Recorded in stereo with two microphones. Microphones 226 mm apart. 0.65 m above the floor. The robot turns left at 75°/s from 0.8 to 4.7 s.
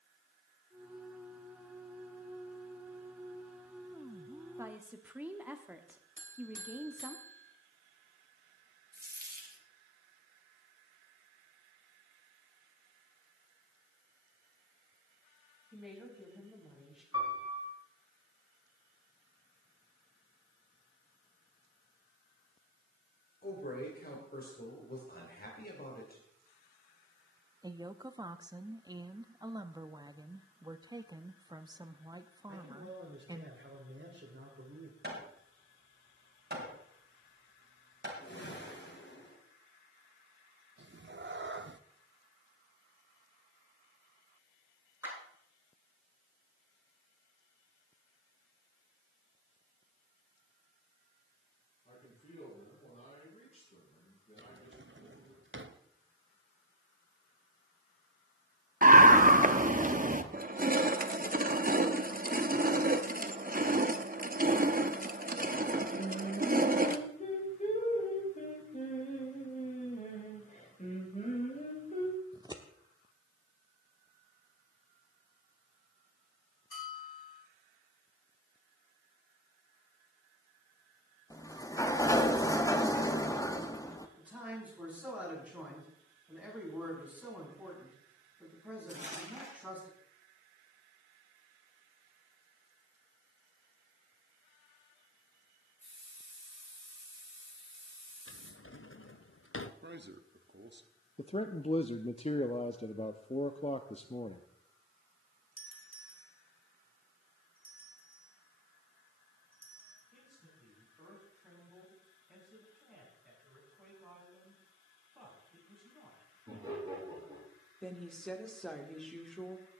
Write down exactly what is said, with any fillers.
By a supreme effort, he regained some... He made her give him the money. Aubrey, Count Percival, was unhappy about it. A yoke of oxen and a lumber wagon were taken from some white farmer. I don't understand how a man should not believe that. I can feel them when I reach them, and then I just... were so out of joint, and every word was so important, that the president did not trust it. Riser, of course. The threatened blizzard materialized at about four o'clock this morning. Instantly, earth trembled as if flat at earthquake island, but it was not. Then he set aside his usual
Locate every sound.
4.6 s a woman speaking: 15° right (ahead or behind), 1.2 m; by 7.2 s 5° right (ahead or behind), 1.2 m
6.2 s a buzzer: 55° right (ahead or behind), 2.5 m
8.9 s a dropped coin: 45° right (ahead or behind), 2 m
15.7 s a woman speaking: centre (ahead or behind), 4.5 m
17.1 s a piano: 80° left, 4 m
23.4 s a man speaking: 45° left (ahead or behind), 2.5 m
27.6 s a woman speaking: 15° right (ahead or behind), 0.6 m
32.5 s a man speaking: 55° right (ahead or behind), 2.5 m
35.0 s hammering: 45° right (ahead or behind), 3.5 m
38.2 s a whoosh: 55° left (ahead or behind), 2.5 m
40.8 s a cat meowing: 55° right (ahead or behind), 0.6 m
45.0 s a clap: 10° right (ahead or behind), 9.5 m
51.9 s a man speaking: 30° left (ahead or behind), 7.5 m
54.4 s a drawer: 60° right (ahead or behind), 0.8 m
58.8 s a scream: 35° right (ahead or behind), 1.1 m
60.3 s crushing: 40° right (ahead or behind), 0.8 m
66.0 s singing: 35° left (ahead or behind), 2.5 m
72.3 s scissors: 15° right (ahead or behind), 1.0 m
76.7 s a bell: 75° left (ahead or behind), 5 m
81.3 s a sliding door: 15° left (ahead or behind), 0.9 m
84.2 s a man speaking: 5° right (ahead or behind), 5.5 m
88.9 s crumpling: 30° right (ahead or behind), 4.5 m
95.8 s a hiss: 30° left (ahead or behind), 9.5 m
98.3 s a drawer: 65° left (ahead or behind), 0.6 m
99.8 s a man speaking: 50° right (ahead or behind), 1.0 m
101.2 s a man speaking: 25° left (ahead or behind), 0.6 m
105.6 s a doorbell: 40° left (ahead or behind), 3.5 m
110.1 s a man speaking: centre (ahead or behind), 5 m
116.5 s laughter: 15° right (ahead or behind), 9 m
117.8 s a woman speaking: 5° left (ahead or behind), 1.8 m